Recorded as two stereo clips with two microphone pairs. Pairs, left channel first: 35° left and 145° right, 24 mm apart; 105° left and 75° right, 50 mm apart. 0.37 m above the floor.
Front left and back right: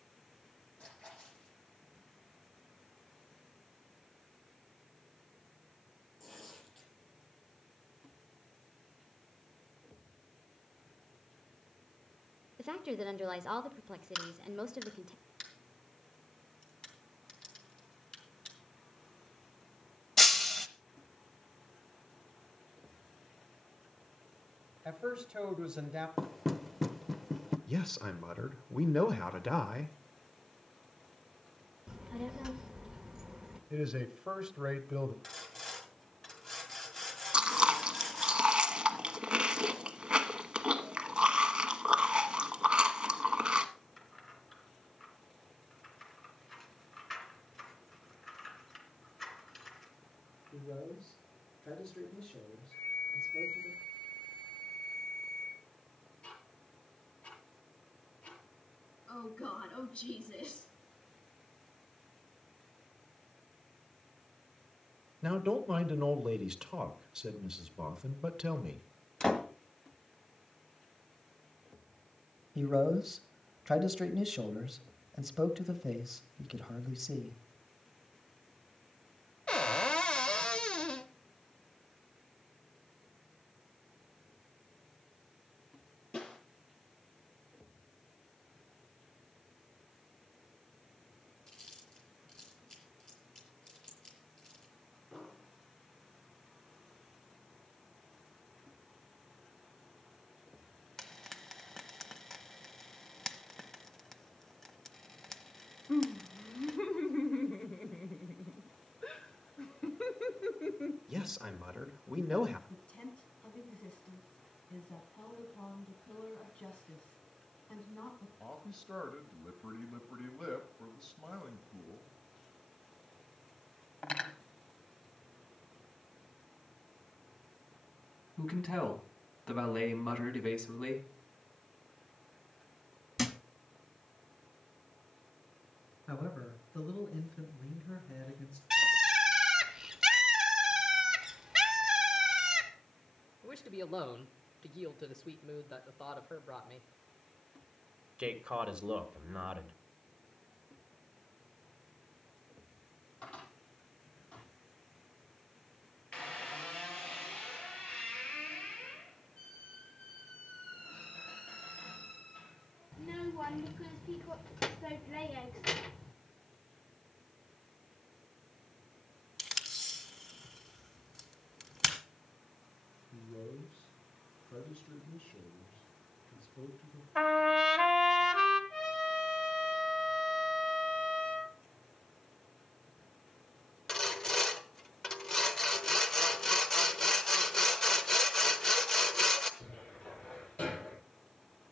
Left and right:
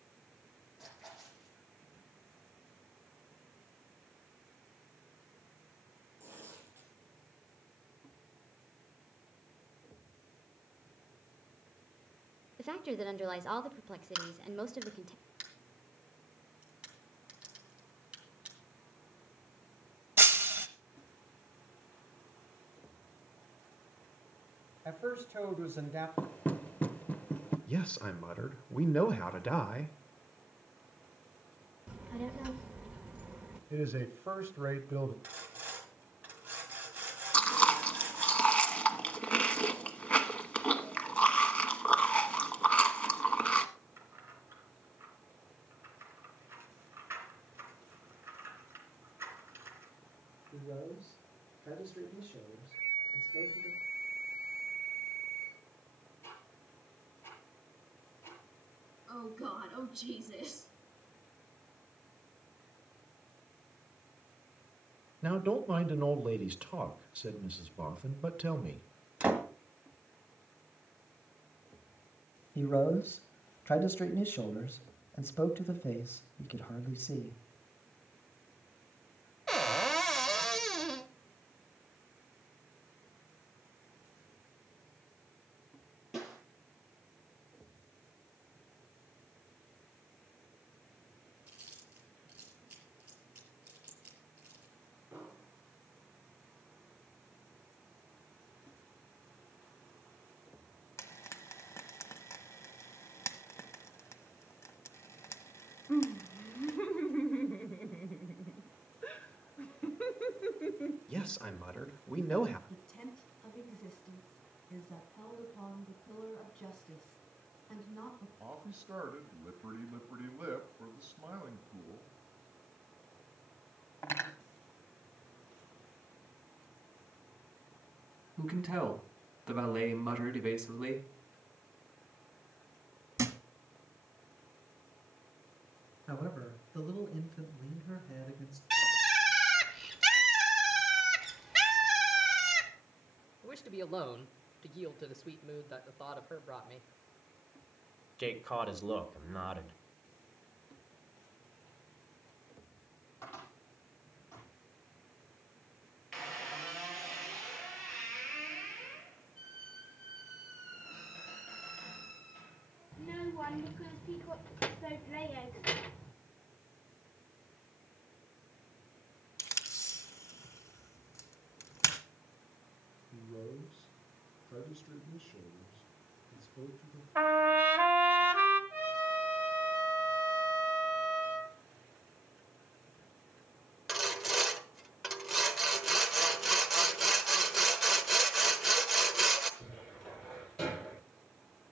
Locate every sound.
0.8 s a splash: 5° left, 9 m
6.2 s tearing paper: 35° right, 6.5 m
12.6 s a woman speaking: 150° right, 0.9 m
14.2 s a crack: 10° right, 3 m
20.2 s breaking glass: 40° right, 0.9 m
24.9 s a man speaking: 90° right, 1.4 m
26.2 s knocking: 115° left, 0.6 m
27.7 s a man speaking: 85° left, 0.9 m
31.9 s a child speaking: 110° right, 0.7 m
33.7 s a man speaking: 80° right, 1.4 m
35.2 s sawing: 25° right, 2.5 m
37.3 s chewing: 170° left, 0.9 m
44.0 s keys jangling: 35° right, 3 m
50.5 s a man speaking: 10° right, 8 m
52.7 s a flute: 25° left, 10 m
56.2 s ticking: 55° left, 7 m
59.1 s a woman speaking: 5° left, 2.5 m
65.2 s a man speaking: 115° right, 1.5 m
69.2 s a door slam: 15° right, 2 m
72.5 s a man speaking: 130° left, 1.7 m
79.5 s a cupboard door: 25° left, 0.7 m
86.1 s a snare drum: 5° left, 9.5 m
91.5 s chewing: 15° right, 5.5 m
95.1 s an explosion: 15° right, 7 m
101.0 s frying: 100° left, 1.0 m
105.9 s laughter: 55° left, 1.1 m
111.1 s a man speaking: 145° left, 1.4 m
112.7 s a woman speaking: 30° left, 3 m
118.4 s a man speaking: 15° right, 1.8 m
124.0 s cutlery clinking: 70° left, 1.3 m
128.4 s a man speaking: 5° right, 2.5 m
133.2 s a thud: 55° right, 0.9 m
136.1 s a man speaking: 20° left, 5.5 m
138.7 s a bird: 160° right, 1.1 m
143.4 s a man speaking: 25° left, 0.9 m
148.2 s a man speaking: 170° right, 1.3 m
153.2 s a cupboard door: 60° left, 6.5 m
156.1 s a squeak: 20° left, 6 m
162.9 s a child speaking: 75° left, 0.6 m
169.4 s tape being pulled: 110° left, 1.7 m
173.1 s a man speaking: 20° left, 5.5 m
177.2 s a trumpet: 65° right, 1.8 m
178.7 s a trumpet: 15° right, 7.5 m
183.9 s sawing: 5° left, 1.2 m
189.6 s a cupboard door: 25° left, 9.5 m